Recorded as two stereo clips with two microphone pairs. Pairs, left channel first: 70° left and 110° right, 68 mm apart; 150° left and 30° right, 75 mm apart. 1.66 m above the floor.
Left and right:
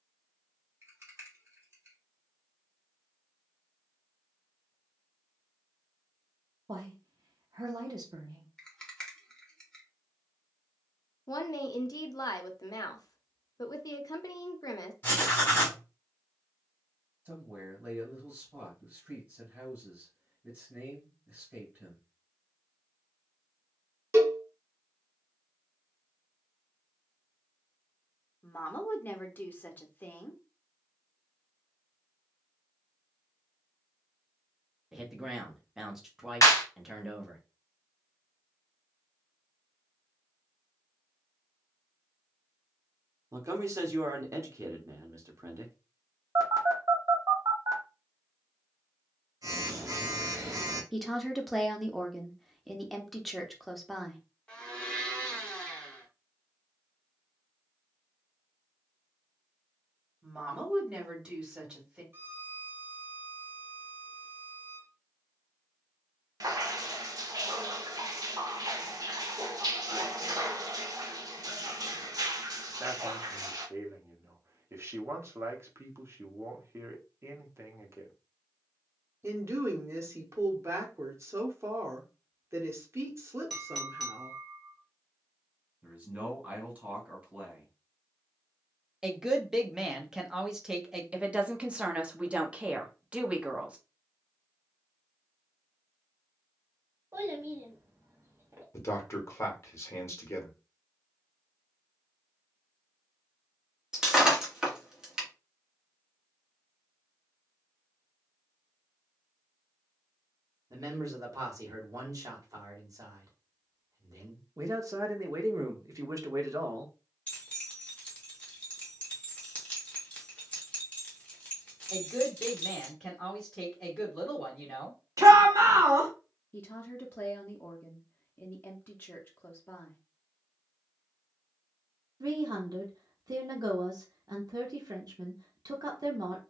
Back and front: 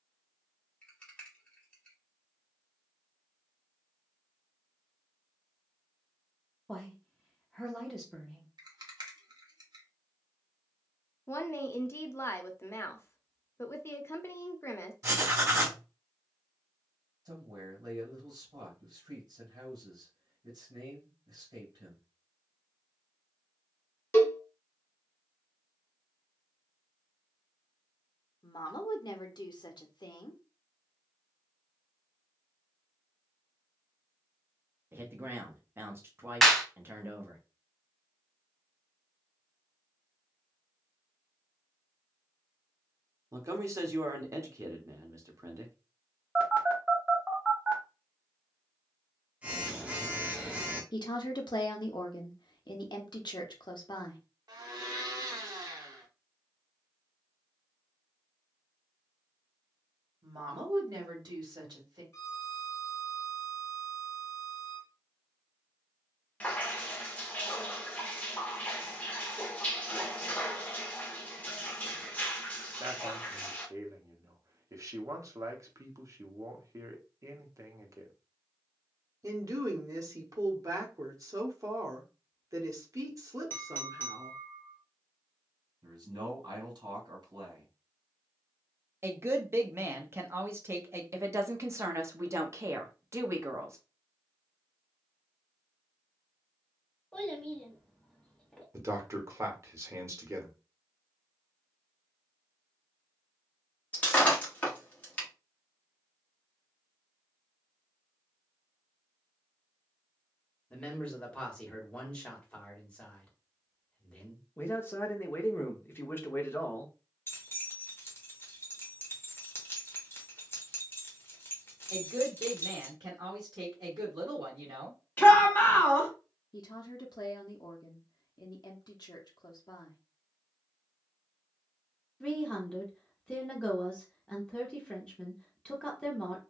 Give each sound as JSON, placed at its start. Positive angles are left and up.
{"t": 0.8, "sound": "a rattle", "azimuth_deg": -140, "distance_m": 1.7}
{"t": 6.7, "sound": "a woman speaking", "azimuth_deg": -125, "distance_m": 0.6}
{"t": 8.6, "sound": "a rattle", "azimuth_deg": -10, "distance_m": 0.8}
{"t": 11.3, "sound": "a woman speaking", "azimuth_deg": 95, "distance_m": 0.6}
{"t": 15.0, "sound": "writing", "azimuth_deg": 15, "distance_m": 1.6}
{"t": 17.2, "sound": "a man speaking", "azimuth_deg": -45, "distance_m": 1.6}
{"t": 24.1, "sound": "a cowbell", "azimuth_deg": -155, "distance_m": 0.7}
{"t": 28.4, "sound": "a woman speaking", "azimuth_deg": 130, "distance_m": 0.7}
{"t": 34.9, "sound": "a man speaking", "azimuth_deg": -35, "distance_m": 0.6}
{"t": 36.4, "sound": "a clap", "azimuth_deg": 60, "distance_m": 1.0}
{"t": 43.3, "sound": "a man speaking", "azimuth_deg": -75, "distance_m": 0.8}
{"t": 46.4, "sound": "a phone buzzing", "azimuth_deg": -100, "distance_m": 0.8}
{"t": 50.9, "sound": "a woman speaking", "azimuth_deg": 160, "distance_m": 0.8}
{"t": 54.5, "sound": "a blender", "azimuth_deg": -10, "distance_m": 0.9}
{"t": 60.2, "sound": "a woman speaking", "azimuth_deg": -35, "distance_m": 1.7}
{"t": 62.1, "sound": "a violin", "azimuth_deg": -165, "distance_m": 0.7}
{"t": 66.4, "sound": "dripping", "azimuth_deg": -140, "distance_m": 0.7}
{"t": 72.8, "sound": "a man speaking", "azimuth_deg": -70, "distance_m": 0.7}
{"t": 79.2, "sound": "a woman speaking", "azimuth_deg": -70, "distance_m": 0.9}
{"t": 83.5, "sound": "a clink", "azimuth_deg": 165, "distance_m": 1.0}
{"t": 85.8, "sound": "a man speaking", "azimuth_deg": -45, "distance_m": 1.8}
{"t": 89.0, "sound": "a woman speaking", "azimuth_deg": -40, "distance_m": 0.6}
{"t": 91.1, "sound": "a woman speaking", "azimuth_deg": -50, "distance_m": 0.7}
{"t": 97.1, "sound": "a child speaking", "azimuth_deg": -135, "distance_m": 1.1}
{"t": 98.7, "sound": "a man speaking", "azimuth_deg": 20, "distance_m": 1.0}
{"t": 103.9, "sound": "breaking glass", "azimuth_deg": -175, "distance_m": 1.2}
{"t": 110.7, "sound": "a man speaking", "azimuth_deg": -135, "distance_m": 1.3}
{"t": 114.6, "sound": "a man speaking", "azimuth_deg": -150, "distance_m": 0.7}
{"t": 117.3, "sound": "keys jangling", "azimuth_deg": 125, "distance_m": 1.0}
{"t": 121.9, "sound": "a woman speaking", "azimuth_deg": -15, "distance_m": 1.3}
{"t": 125.2, "sound": "a shout", "azimuth_deg": -140, "distance_m": 1.7}
{"t": 126.5, "sound": "a woman speaking", "azimuth_deg": 130, "distance_m": 0.6}
{"t": 132.2, "sound": "a woman speaking", "azimuth_deg": -135, "distance_m": 0.7}